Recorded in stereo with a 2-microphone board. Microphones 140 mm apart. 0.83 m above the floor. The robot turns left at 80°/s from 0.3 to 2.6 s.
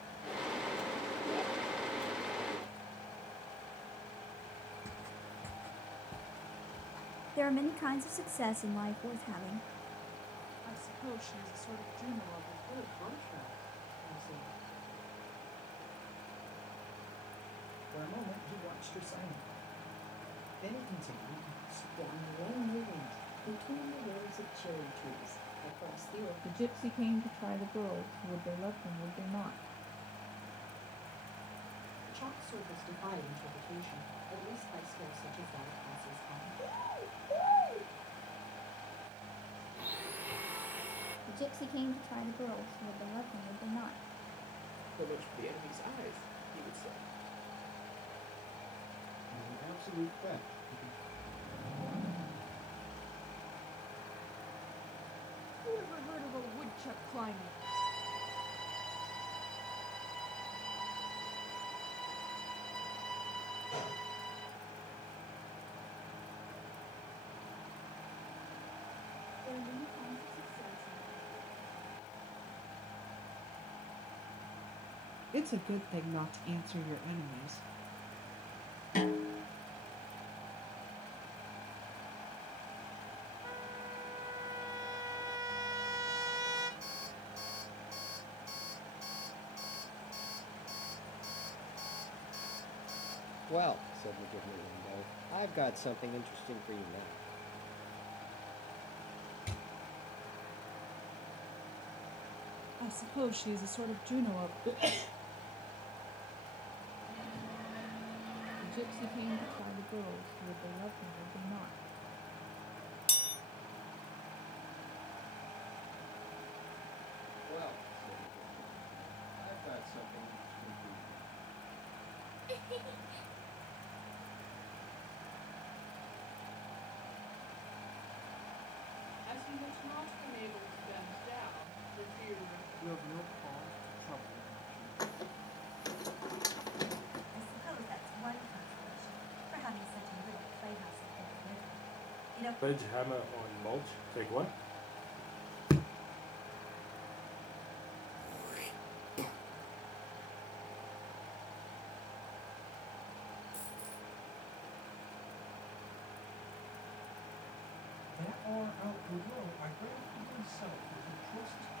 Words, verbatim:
There are many kinds of success in life worth having. I suppose she is a sort of Juno of the good contract, I see. For a moment he watched her silently. Then he continued, "Down the lonely range, between the rows of cherry trees, across the oak." The gypsy came to try the girls. Would they love him, would they not? The chalk surface defied interpretation, at least by skill such as that of Cassie's hand. The gypsy came to try the girls. Would they love him, would they not? But look for the enemy's eyes, he would say. As an absolute fact. Who ever heard of a woodchuck climbing? There are many kinds of success. It's a good thing not to answer your enemies. Well, said McGivney Window, I've got something interesting for you now. I suppose she is a sort of Juno of... The gypsy came to try the girls. Would they love him, would they not? Well, said McGivney, I've got something interesting for you now. As he has not been able to bend down, for fear of... You have no cause to trouble him. I suppose that's one consolation for having such a little playhouse of things with him. You know... Wedge hammer on mulch. Take one. There are out below, I grant to myself with the trust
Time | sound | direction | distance
4.8 | footsteps | 20° right (ahead or behind) | 0.8 m
7.4 | a woman speaking | 15° left (ahead or behind) | 0.9 m
10.7 | a woman speaking | 5° left (ahead or behind) | 1.7 m
12.7 | a woman speaking | 35° left (ahead or behind) | 3 m
17.9 | a man speaking | 55° left (ahead or behind) | 3.5 m
22.0 | a woman speaking | 55° left (ahead or behind) | 2.5 m
26.4 | a woman speaking | 5° right (ahead or behind) | 1.2 m
32.1 | a woman speaking | 30° right (ahead or behind) | 3.5 m
36.6 | a bird | 55° left (ahead or behind) | 2.5 m
39.7 | a blender | 15° right (ahead or behind) | 0.6 m
41.3 | a woman speaking | 30° left (ahead or behind) | 1.6 m
45.0 | a woman speaking | 80° right | 2 m
49.3 | a man speaking | 75° left (ahead or behind) | 4.5 m
51.0 | a whoosh | 15° right (ahead or behind) | 4 m
55.6 | a woman speaking | centre (ahead or behind) | 1.1 m
57.6 | a violin | 5° left (ahead or behind) | 1.3 m
63.7 | a gunshot | 50° left (ahead or behind) | 5 m
69.4 | a woman speaking | 30° left (ahead or behind) | 3 m
75.3 | a woman speaking | 50° right (ahead or behind) | 0.8 m
79.0 | a snare drum | 80° left | 5 m
83.4 | a trumpet | 25° right (ahead or behind) | 1.4 m
86.8 | an alarm clock | 20° right (ahead or behind) | 4 m
93.5 | a man speaking | 55° left (ahead or behind) | 0.5 m
99.5 | a thud | 85° left | 6.5 m
102.8 | a woman speaking | 40° right (ahead or behind) | 1.2 m
104.7 | a sneeze | 55° right (ahead or behind) | 2.5 m
107.0 | a microwave | centre (ahead or behind) | 2 m
108.6 | a woman speaking | 35° right (ahead or behind) | 1.0 m
113.1 | a chime | 45° left (ahead or behind) | 1.3 m
117.5 | a man speaking | 80° left | 5.5 m
122.5 | a giggle | 60° right (ahead or behind) | 3 m
129.2 | a woman speaking | 65° left (ahead or behind) | 4.5 m
132.8 | a man speaking | 10° left (ahead or behind) | 1.2 m
135.0 | a squeak | 30° left (ahead or behind) | 0.6 m
137.3 | a woman speaking | 15° right (ahead or behind) | 4.5 m
142.6 | hammering | 30° left (ahead or behind) | 1.6 m
148.2 | throat clearing | 75° left (ahead or behind) | 2 m
153.5 | a dropped coin | 40° left (ahead or behind) | 6 m
158.1 | a man speaking | 80° left | 6 m